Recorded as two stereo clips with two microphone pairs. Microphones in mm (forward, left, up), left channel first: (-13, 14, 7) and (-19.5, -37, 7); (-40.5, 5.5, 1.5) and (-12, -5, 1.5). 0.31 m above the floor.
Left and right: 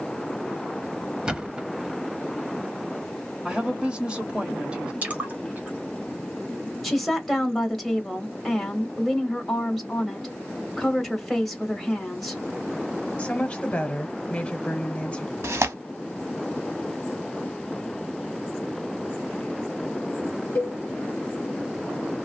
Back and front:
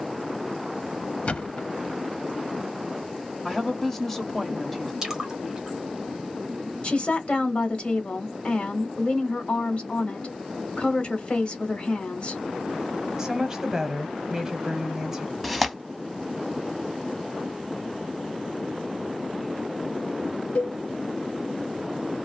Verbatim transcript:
I have a business appointment here. She sat down by the table and, leaning her arms on it, covered her face with her hands. So much the better, Major Vernon answered.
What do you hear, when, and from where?
1.2 s a thud: 165° right, 0.6 m
3.5 s a woman speaking: 135° right, 1.0 m
5.0 s a splash: 85° right, 1.4 m
6.8 s a woman speaking: 165° left, 1.1 m
13.2 s a woman speaking: 40° left, 0.9 m
15.4 s tearing paper: 110° right, 0.6 m
20.6 s a cowbell: 135° left, 0.8 m